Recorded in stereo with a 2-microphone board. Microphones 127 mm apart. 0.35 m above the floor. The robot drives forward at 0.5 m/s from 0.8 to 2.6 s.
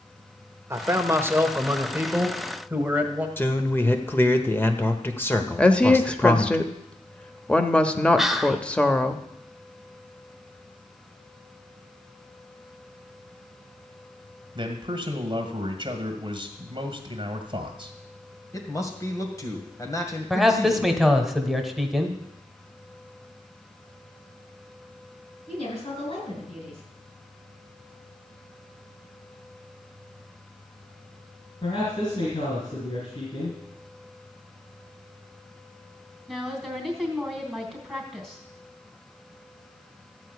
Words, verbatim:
I found myself among a people who were at one. Soon we had cleared the Antarctic Circle. As he expressed it, one must not court sorrow. Then personal love for each other was most in our thoughts. It must be looked to, and that in Perhaps this may tell us, said the Archdeacon. You never saw the like of the beauties. Perhaps this may tell us, said the Archdeacon. Now, is there anything more you'd like to practice?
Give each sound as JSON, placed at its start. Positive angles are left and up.
{"t": 0.7, "sound": "a man speaking", "side_deg": -20, "distance_m": 0.8}
{"t": 3.4, "sound": "a man speaking", "side_deg": 15, "distance_m": 1.0}
{"t": 5.6, "sound": "a woman speaking", "side_deg": 10, "distance_m": 0.9}
{"t": 8.2, "sound": "whispering", "side_deg": -5, "distance_m": 0.8}
{"t": 14.6, "sound": "a man speaking", "side_deg": -40, "distance_m": 1.6}
{"t": 18.5, "sound": "a man speaking", "side_deg": 25, "distance_m": 2.0}
{"t": 20.3, "sound": "a man speaking", "side_deg": 0, "distance_m": 1.4}
{"t": 25.5, "sound": "a woman speaking", "side_deg": 55, "distance_m": 5.5}
{"t": 31.6, "sound": "a man speaking", "side_deg": 50, "distance_m": 4.0}
{"t": 36.3, "sound": "a woman speaking", "side_deg": 0, "distance_m": 3.0}